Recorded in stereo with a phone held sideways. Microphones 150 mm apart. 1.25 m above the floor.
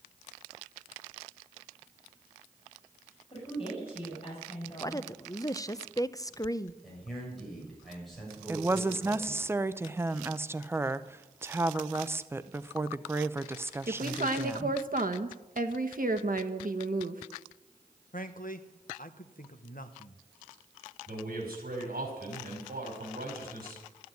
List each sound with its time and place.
3.3 s a woman speaking: 35° left (ahead or behind), 7.5 m
4.8 s a woman speaking: 25° left (ahead or behind), 0.6 m
6.8 s a man speaking: centre (ahead or behind), 7.5 m
8.5 s a woman speaking: 15° right (ahead or behind), 0.6 m
13.9 s a woman speaking: 70° right (ahead or behind), 1.4 m
18.1 s a man speaking: 65° left (ahead or behind), 1.2 m
21.1 s a man speaking: 80° right, 5.5 m